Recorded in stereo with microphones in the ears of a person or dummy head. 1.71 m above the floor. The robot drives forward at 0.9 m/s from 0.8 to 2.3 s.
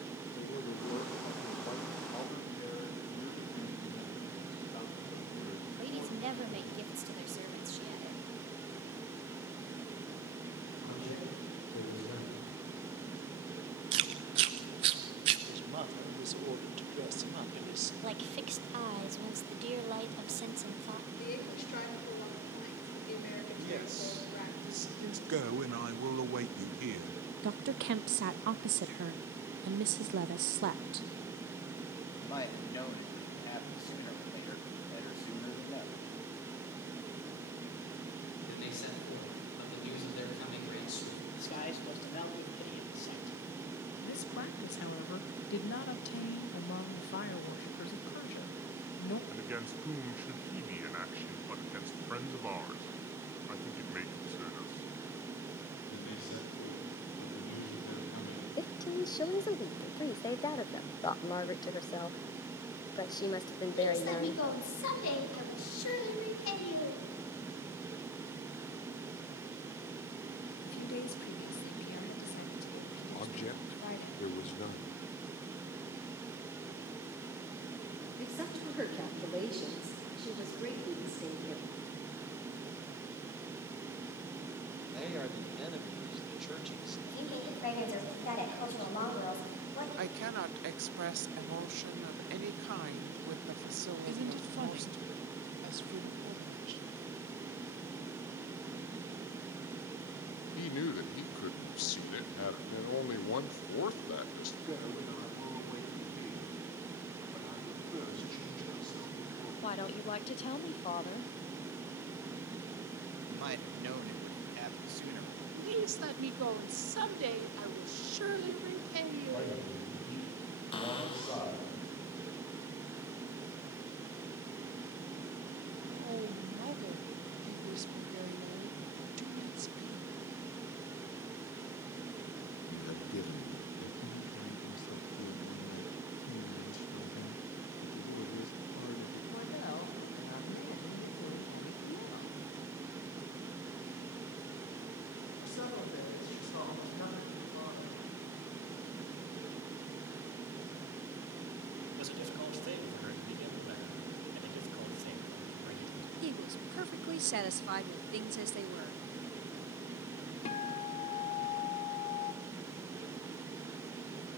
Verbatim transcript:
Ladies never make gifts to their servants, she added. His mother was ordered to dress him up in his... Like fixed eyes was the dear light of sense and thought. The English triumph along the American yes. Go and I will await you here. Doctor Kemp sat opposite her, and Missus Levis slept. I might have known it would happen sooner or later. Better sooner than never. Then they set forth of the news of their coming great swoop. The skies was developing pity and descent. This practice, however, did not obtain among the fire worshippers of Persia. No. And against whom should he be in action but against friends of ours? I think it may concern us. Fifteen shillings a week, and pretty saved out of them, thought Margaret to herself. But she must have been very young. Let me go on Sunday, and I will surely repay you. A few days previously, Pierre had decided to make Peter's object. There was none. Except for her calculations, she was greatly mistaken. They are the enemies of the churches. You think the Fragans are pathetic cultural mongrels? What? I cannot express emotion of any kind with the facility Isn't it funny? Most as food orders. He knew that he couldn't have seen it had it been only one fourth that distance. Go and I will await you. But I will first change myself. Why don't you like to tell me, Father? You might have known it would happen sooner. Please let me go, and someday I will surely repay you. Oh, Mother, he whispered very low, do not speak. You have given me. It was a difficult thing for her to begin with, and a difficult thing for her to bring it. He was perfectly satisfied with things as they were.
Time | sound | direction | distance
0.3 | a man speaking | 35° left (ahead or behind) | 2 m
5.8 | a woman speaking | 35° right (ahead or behind) | 2 m
10.8 | a man speaking | 85° left | 6.5 m
13.9 | chewing | 30° right (ahead or behind) | 0.9 m
15.5 | a woman speaking | 40° right (ahead or behind) | 1.6 m
18.0 | a woman speaking | 35° right (ahead or behind) | 1.2 m
21.2 | a woman speaking | 55° left (ahead or behind) | 6 m
23.6 | a man speaking | 50° right (ahead or behind) | 2.5 m
25.3 | a man speaking | 65° right (ahead or behind) | 0.9 m
27.4 | a woman speaking | 50° right (ahead or behind) | 0.5 m
32.2 | a man speaking | 20° left (ahead or behind) | 3 m
38.5 | a man speaking | 70° left (ahead or behind) | 7.5 m
41.3 | a man speaking | 45° left (ahead or behind) | 4 m
44.0 | a woman speaking | 60° left (ahead or behind) | 1.5 m
49.3 | a man speaking | 10° right (ahead or behind) | 0.5 m
55.9 | a man speaking | 75° left (ahead or behind) | 4 m
58.6 | a woman speaking | 20° left (ahead or behind) | 0.8 m
63.7 | a woman speaking | 75° left (ahead or behind) | 4.5 m
70.7 | a woman speaking | 55° left (ahead or behind) | 2 m
73.1 | a man speaking | 35° left (ahead or behind) | 0.7 m
78.2 | a woman speaking | centre (ahead or behind) | 3.5 m
84.9 | a man speaking | centre (ahead or behind) | 2.5 m
87.1 | a woman speaking | 45° left (ahead or behind) | 8 m
90.0 | a woman speaking | 65° right (ahead or behind) | 0.8 m
94.1 | a woman speaking | 55° right (ahead or behind) | 0.7 m
100.6 | a man speaking | 75° left (ahead or behind) | 1.0 m
104.7 | a man speaking | 10° left (ahead or behind) | 4 m
109.6 | a woman speaking | 35° left (ahead or behind) | 0.6 m
113.3 | a man speaking | 65° right (ahead or behind) | 0.8 m
115.5 | a woman speaking | 85° right | 1.2 m
119.3 | a man speaking | 20° left (ahead or behind) | 9.5 m
120.7 | a cupboard door | 25° left (ahead or behind) | 0.9 m
125.9 | a woman speaking | 45° right (ahead or behind) | 1.3 m
132.7 | a man speaking | 75° left (ahead or behind) | 1.2 m
134.0 | a man speaking | 80° left | 0.6 m
139.3 | a woman speaking | 55° left (ahead or behind) | 1.3 m
145.4 | a woman speaking | 90° left | 8 m
152.0 | a man speaking | 80° right | 4 m
156.2 | a woman speaking | 60° right (ahead or behind) | 0.6 m
160.4 | a guitar | 30° left (ahead or behind) | 0.7 m